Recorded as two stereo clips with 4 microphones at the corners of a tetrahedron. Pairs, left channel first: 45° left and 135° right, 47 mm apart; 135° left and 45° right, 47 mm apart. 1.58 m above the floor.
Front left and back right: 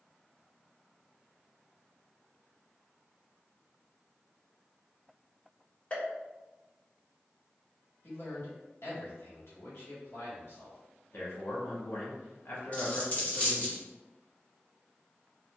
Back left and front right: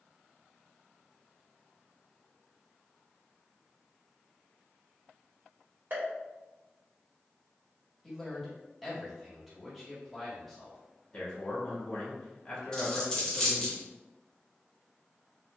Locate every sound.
5.9 s a pop: 15° right, 1.5 m
8.0 s a man speaking: 45° left, 1.5 m
11.1 s a man speaking: 65° left, 2.0 m
12.7 s a dropped coin: 75° left, 1.1 m